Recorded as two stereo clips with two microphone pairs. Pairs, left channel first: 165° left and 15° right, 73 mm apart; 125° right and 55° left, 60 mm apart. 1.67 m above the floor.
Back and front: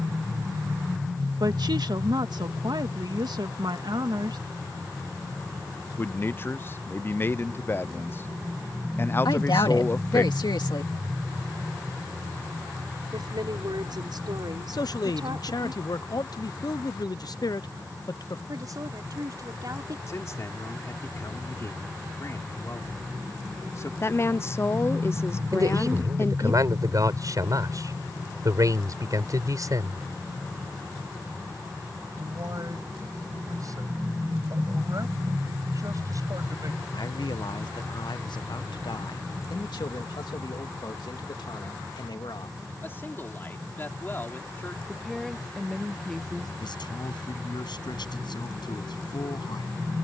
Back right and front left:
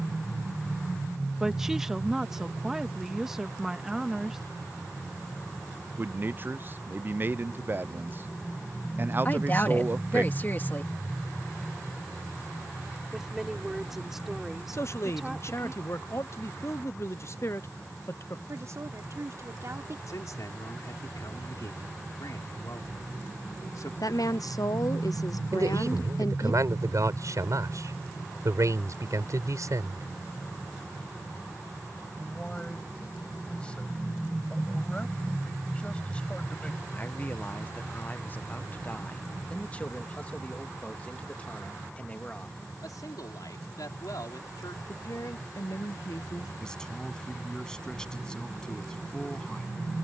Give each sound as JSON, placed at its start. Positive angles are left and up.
{"t": 1.4, "sound": "a woman speaking", "azimuth_deg": -30}
{"t": 6.0, "sound": "a man speaking", "azimuth_deg": 105}
{"t": 9.2, "sound": "a woman speaking", "azimuth_deg": 175}
{"t": 13.1, "sound": "a woman speaking", "azimuth_deg": -30}
{"t": 14.7, "sound": "a man speaking", "azimuth_deg": -170}
{"t": 18.5, "sound": "a woman speaking", "azimuth_deg": 20}
{"t": 20.1, "sound": "a man speaking", "azimuth_deg": -150}
{"t": 24.0, "sound": "a woman speaking", "azimuth_deg": -140}
{"t": 25.5, "sound": "a man speaking", "azimuth_deg": 25}
{"t": 32.2, "sound": "a man speaking", "azimuth_deg": -55}
{"t": 36.9, "sound": "a man speaking", "azimuth_deg": 170}
{"t": 39.5, "sound": "a man speaking", "azimuth_deg": 165}
{"t": 42.8, "sound": "a man speaking", "azimuth_deg": -135}
{"t": 44.9, "sound": "a woman speaking", "azimuth_deg": -110}
{"t": 46.6, "sound": "a man speaking", "azimuth_deg": 155}